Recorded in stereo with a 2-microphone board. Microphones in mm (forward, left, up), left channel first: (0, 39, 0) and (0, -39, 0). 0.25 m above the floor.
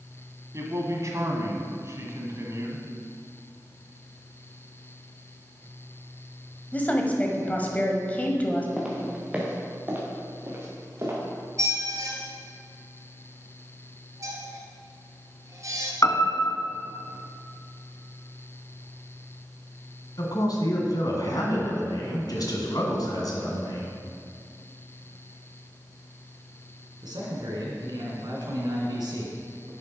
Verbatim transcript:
It will be charming, she continued. This unexpected prosperity came to us Of course, the old fellow had another name, just as Ruggles has another name. The second period, beginning at five twenty-nine B C.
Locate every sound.
0.5 s a man speaking: 45° right (ahead or behind), 1.5 m
6.7 s a woman speaking: 20° left (ahead or behind), 1.2 m
8.8 s footsteps: 5° right (ahead or behind), 2 m; by 11.2 s 35° right (ahead or behind), 4 m
11.6 s a squeak: 45° right (ahead or behind), 1.4 m
16.0 s a piano: 50° left (ahead or behind), 0.8 m
20.2 s a man speaking: 55° left (ahead or behind), 2 m
27.0 s a man speaking: 65° right (ahead or behind), 2.5 m